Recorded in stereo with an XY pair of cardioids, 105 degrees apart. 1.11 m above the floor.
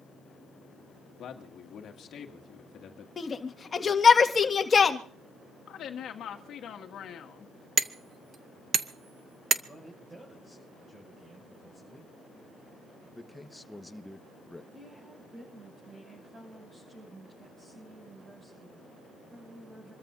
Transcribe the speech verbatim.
Gladly, we would have stayed with you if it had been... Leaving, and you'll never see me again! I didn't have my feet on the ground. But it does, Joe began impulsively. The case was either written. You have written to me, a fellow student at C University.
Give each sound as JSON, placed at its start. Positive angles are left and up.
{"t": 1.2, "sound": "a man speaking", "azimuth_deg": 65, "distance_m": 1.9}
{"t": 3.2, "sound": "a shout", "azimuth_deg": 35, "distance_m": 1.8}
{"t": 5.7, "sound": "a woman speaking", "azimuth_deg": 70, "distance_m": 1.8}
{"t": 7.8, "sound": "hammering", "azimuth_deg": -40, "distance_m": 0.7}
{"t": 9.7, "sound": "a man speaking", "azimuth_deg": -20, "distance_m": 6.0}
{"t": 13.1, "sound": "a man speaking", "azimuth_deg": 10, "distance_m": 1.2}
{"t": 14.7, "sound": "a woman speaking", "azimuth_deg": -35, "distance_m": 6.5}